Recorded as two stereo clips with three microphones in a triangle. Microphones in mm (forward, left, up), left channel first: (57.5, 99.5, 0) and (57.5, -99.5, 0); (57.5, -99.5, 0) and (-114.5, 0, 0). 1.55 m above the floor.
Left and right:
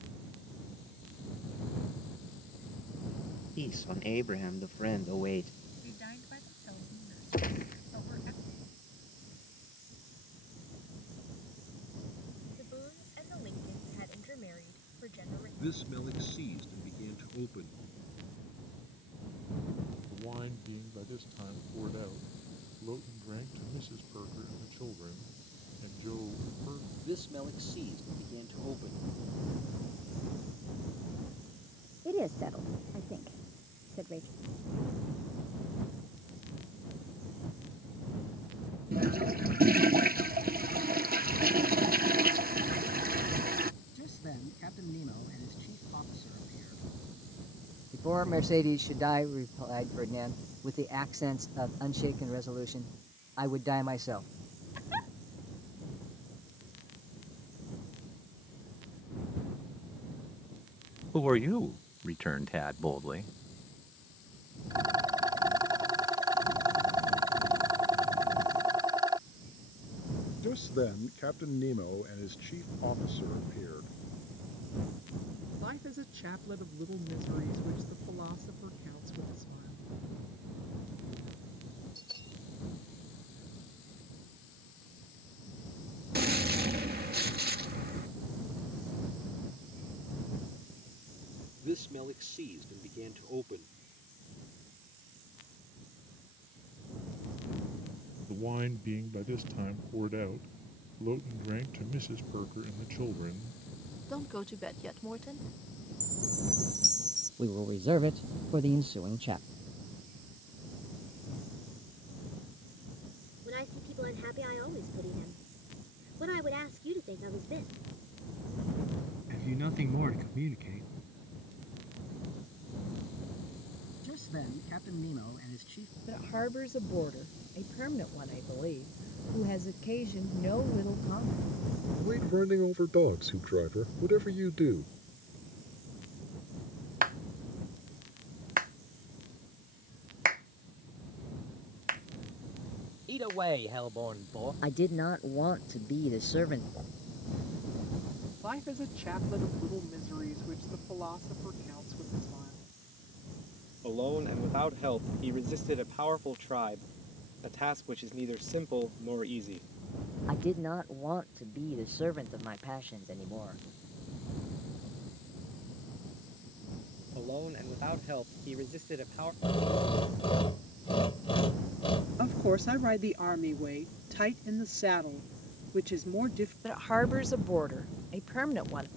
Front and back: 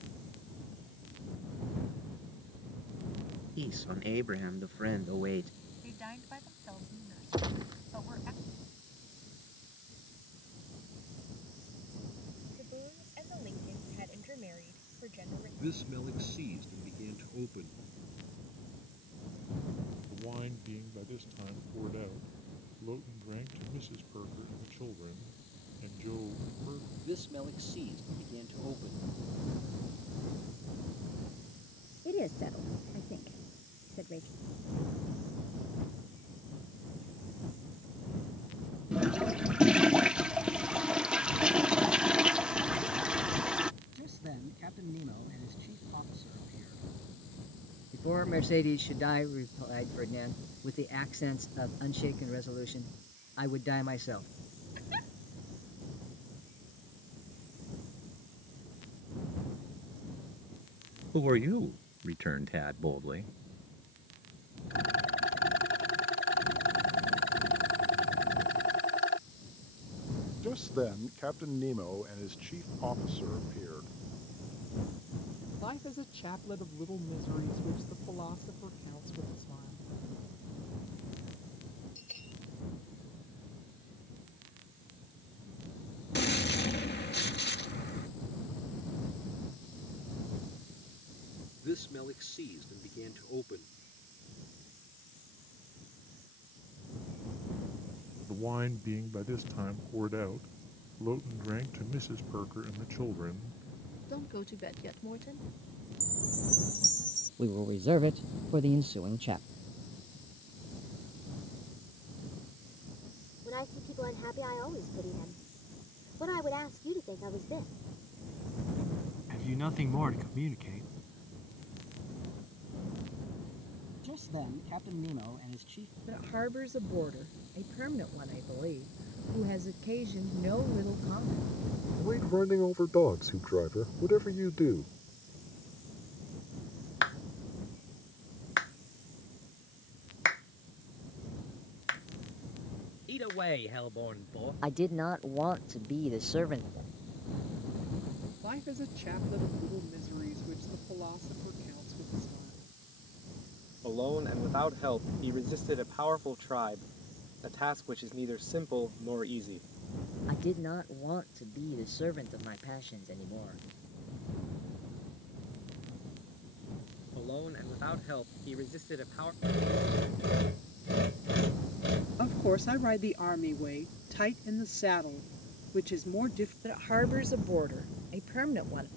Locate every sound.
3.6 s a man speaking: 140° left
5.8 s a woman speaking: 65° left
7.3 s a gunshot: 90° left
12.6 s a woman speaking: 105° left
15.6 s a man speaking: 110° left
20.1 s a man speaking: 155° right
27.0 s a man speaking: 150° right
32.0 s a woman speaking: 15° right
38.9 s a toilet flushing: 125° right
44.0 s a man speaking: 115° left
47.9 s a man speaking: 15° right
54.8 s a giggle: 170° right
61.1 s a man speaking: 175° left
64.7 s a rattle: 20° right
70.4 s a man speaking: 65° left
75.6 s a woman speaking: 95° right
82.0 s a bell: 40° right
86.2 s a gunshot: 55° right
91.6 s a man speaking: 40° right
98.3 s a man speaking: 135° right
104.1 s a woman speaking: 5° left
106.0 s a chime: 20° right
107.4 s a man speaking: 150° right
113.5 s a woman speaking: 100° right
119.3 s a man speaking: 120° right
124.0 s a man speaking: 95° left
126.1 s a woman speaking: 125° left
132.0 s a man speaking: 105° right
137.0 s a clap: 45° right
143.1 s a man speaking: 20° right
144.6 s a man speaking: 65° left
146.7 s knocking: 175° right
148.4 s a woman speaking: 175° right
153.8 s a man speaking: 145° right
160.3 s a man speaking: 10° right
167.2 s a man speaking: 40° right
169.4 s a drill: 150° left
172.2 s a woman speaking: 60° right
176.6 s a woman speaking: straight behind